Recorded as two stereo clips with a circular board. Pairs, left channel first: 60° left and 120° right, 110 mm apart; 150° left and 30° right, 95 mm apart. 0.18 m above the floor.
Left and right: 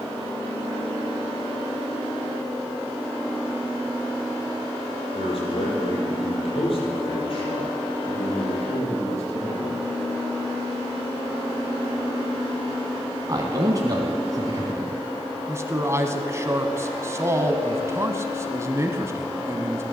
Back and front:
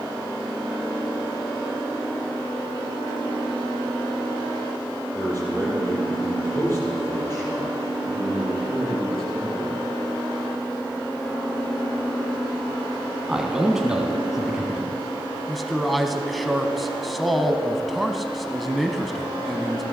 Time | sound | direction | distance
5.2 | a man speaking | 90° left | 6 m
8.1 | a man speaking | 60° left | 5.5 m
13.3 | a man speaking | 110° right | 1.2 m
15.5 | a man speaking | 120° right | 1.2 m